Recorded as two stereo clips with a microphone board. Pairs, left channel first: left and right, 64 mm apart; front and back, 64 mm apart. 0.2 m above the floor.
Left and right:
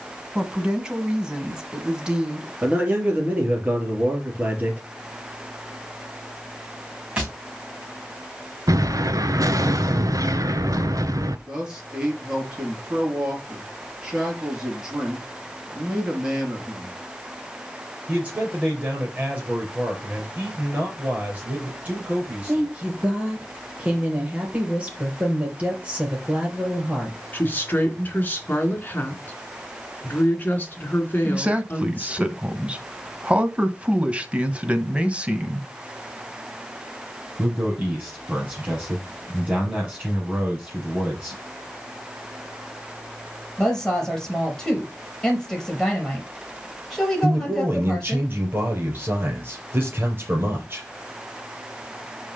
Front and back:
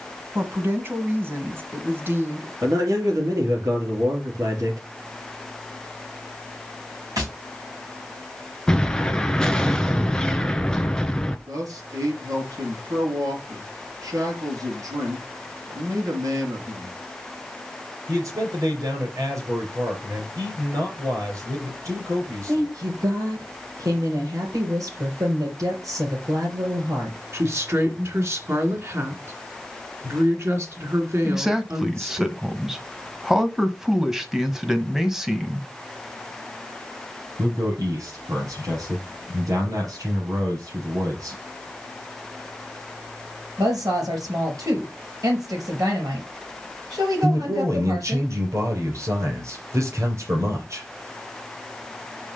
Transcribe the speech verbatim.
For prudential reasons, it was deemed... Are not younger than many who have gone to the war, replied Dick. Thus, Abe helped him throw off the shackles of drink and made a man of him. He had spent the day down at Asbury Park and had eaten not wise, living too copious. Thank you, God, came in a happy whisper from the depths of a glad little heart. She straightened her scarlet hat and readjusted her veil. Exactly, said Holmes. However foolish the incident may seem. We'll go east, Bert suggested, and down that string of roads through the woods. Buzzsaws are small, too, and sticks of dynamite. Shall we go hunt up the growing and changing body of science, this counts for much.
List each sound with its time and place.
0.3 s a woman speaking: 160° right, 1.7 m
2.6 s a man speaking: 155° right, 4 m
7.2 s tapping: 160° right, 4.5 m
8.7 s an explosion: 80° right, 0.9 m
11.5 s a man speaking: 165° right, 4.5 m
18.1 s a man speaking: 155° right, 4.5 m
22.5 s a woman speaking: 160° right, 4.5 m
27.3 s a woman speaking: 145° left, 2.5 m
31.2 s a man speaking: 110° right, 1.1 m
37.4 s a man speaking: 155° right, 4.5 m
43.6 s a woman speaking: 175° left, 4 m
47.2 s a man speaking: 140° right, 4 m